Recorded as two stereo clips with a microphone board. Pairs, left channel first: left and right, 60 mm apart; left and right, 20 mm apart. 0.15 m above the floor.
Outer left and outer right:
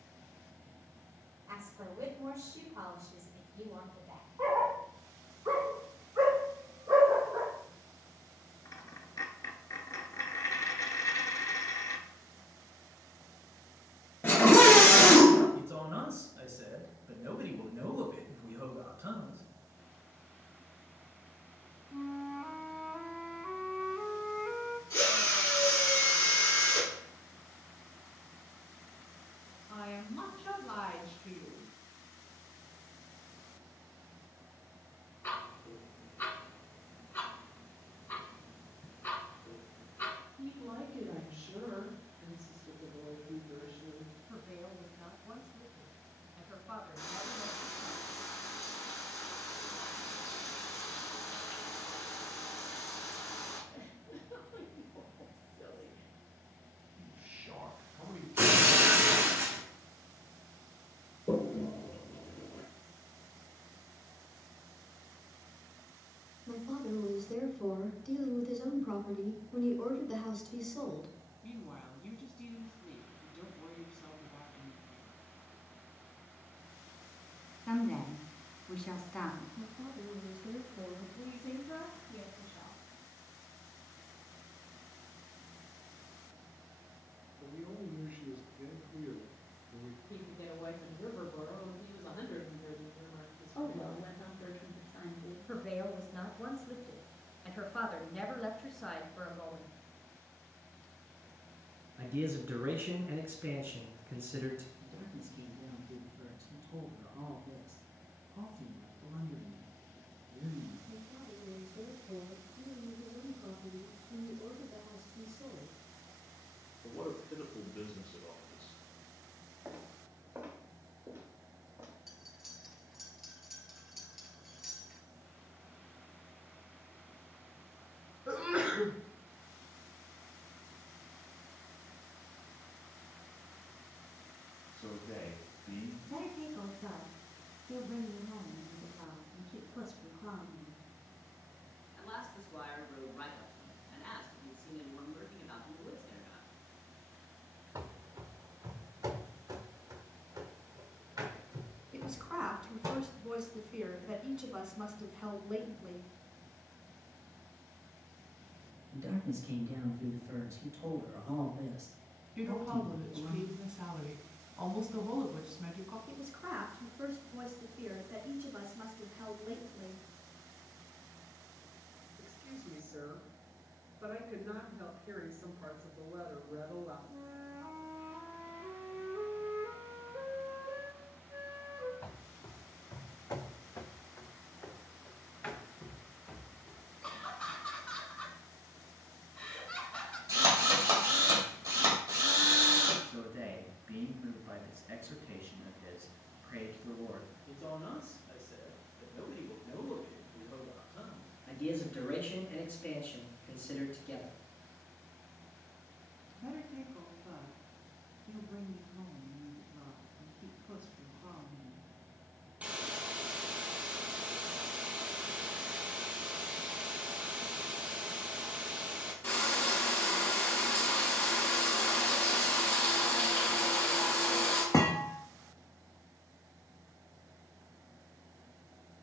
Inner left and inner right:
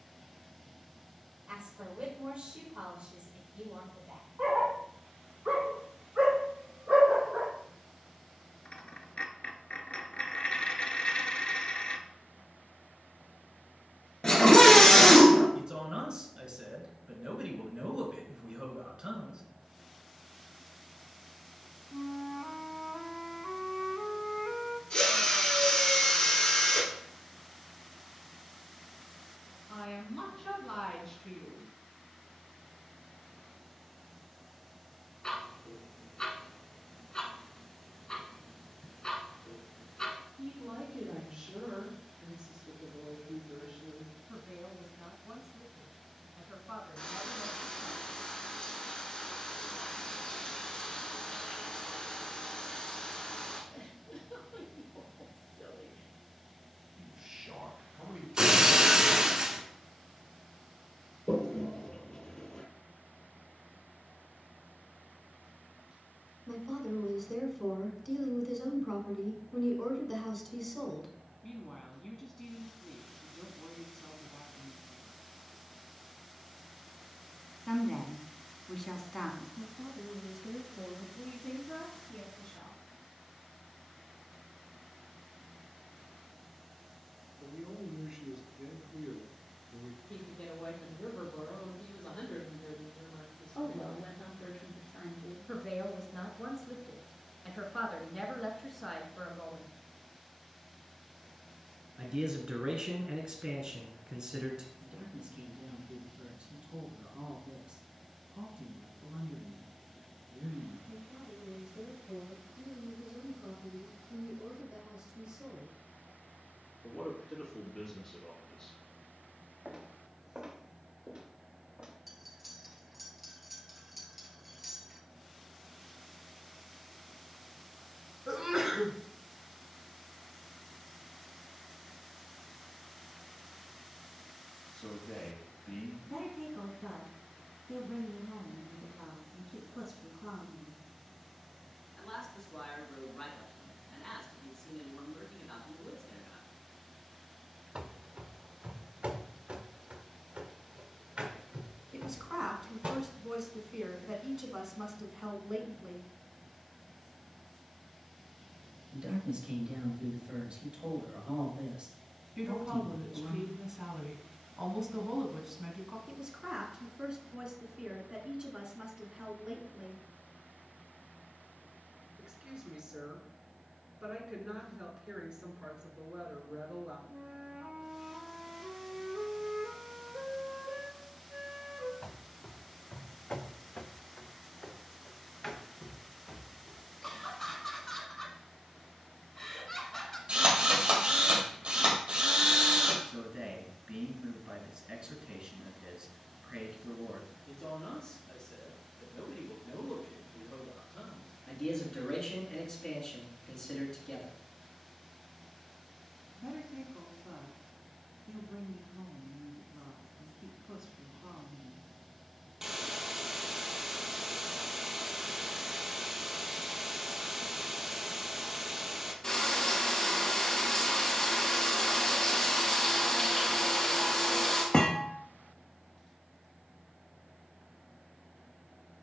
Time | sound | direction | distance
1.5 | a woman speaking | 65° right (ahead or behind) | 3 m
4.4 | a dog barking | 75° right (ahead or behind) | 1.8 m
8.7 | a dropped coin | 65° left (ahead or behind) | 0.7 m
14.2 | a scream | 40° left (ahead or behind) | 1.9 m
15.6 | a man speaking | 45° right (ahead or behind) | 2.0 m
21.9 | a flute | centre (ahead or behind) | 0.5 m
24.9 | a drill | 60° left (ahead or behind) | 2.5 m
29.7 | a woman speaking | 15° left (ahead or behind) | 1.8 m
35.2 | ticking | 40° left (ahead or behind) | 1.2 m
40.4 | a woman speaking | 35° right (ahead or behind) | 2 m
44.3 | a woman speaking | 15° right (ahead or behind) | 1.1 m
47.0 | frying | 60° left (ahead or behind) | 1.6 m
53.7 | a giggle | 70° left (ahead or behind) | 3.5 m
57.0 | a man speaking | 30° right (ahead or behind) | 2.5 m
58.4 | breaking glass | 45° right (ahead or behind) | 1.1 m
61.3 | a toilet flushing | 35° left (ahead or behind) | 0.6 m
66.5 | a woman speaking | 5° left (ahead or behind) | 1.1 m
71.4 | a woman speaking | 15° left (ahead or behind) | 1.0 m
77.7 | a woman speaking | 20° left (ahead or behind) | 1.1 m
79.6 | a woman speaking | 25° right (ahead or behind) | 1.2 m
81.2 | a woman speaking | 65° left (ahead or behind) | 4 m
87.4 | a man speaking | 30° right (ahead or behind) | 1.4 m
90.1 | a woman speaking | 70° left (ahead or behind) | 3.5 m
93.5 | a woman speaking | 60° left (ahead or behind) | 2.5 m
95.5 | a woman speaking | 10° left (ahead or behind) | 1.4 m
102.0 | a man speaking | 40° right (ahead or behind) | 1.6 m
104.8 | a man speaking | 75° right (ahead or behind) | 3.5 m
110.9 | a woman speaking | 55° right (ahead or behind) | 1.7 m
116.8 | a man speaking | 35° left (ahead or behind) | 3 m
119.7 | footsteps | 20° right (ahead or behind) | 3 m
122.1 | cutlery clinking | 5° right (ahead or behind) | 1.8 m
128.3 | a sneeze | 20° right (ahead or behind) | 1.2 m
134.7 | a man speaking | 40° left (ahead or behind) | 3.5 m
136.1 | a woman speaking | 10° right (ahead or behind) | 1.8 m
142.0 | a man speaking | 30° left (ahead or behind) | 1.9 m
147.8 | running footsteps | 65° right (ahead or behind) | 0.7 m
151.9 | a woman speaking | 15° right (ahead or behind) | 1.1 m
158.9 | a man speaking | 55° right (ahead or behind) | 3 m
162.4 | a woman speaking | 15° right (ahead or behind) | 1.2 m
166.1 | a woman speaking | 40° right (ahead or behind) | 1.4 m
172.2 | a woman speaking | 45° right (ahead or behind) | 2.0 m
177.1 | a flute | 65° right (ahead or behind) | 1.3 m
182.0 | running footsteps | 50° left (ahead or behind) | 1.0 m
187.0 | laughter | 20° left (ahead or behind) | 1.4 m
190.3 | a drill | 70° right (ahead or behind) | 3.5 m
193.0 | a man speaking | 45° right (ahead or behind) | 2 m
197.5 | a man speaking | 50° left (ahead or behind) | 3 m
201.5 | a man speaking | 30° left (ahead or behind) | 2.5 m
206.4 | a woman speaking | 30° right (ahead or behind) | 1.2 m
212.6 | a hiss | 25° right (ahead or behind) | 0.9 m
219.2 | frying | 40° left (ahead or behind) | 2.5 m
224.7 | a thud | 65° left (ahead or behind) | 1.0 m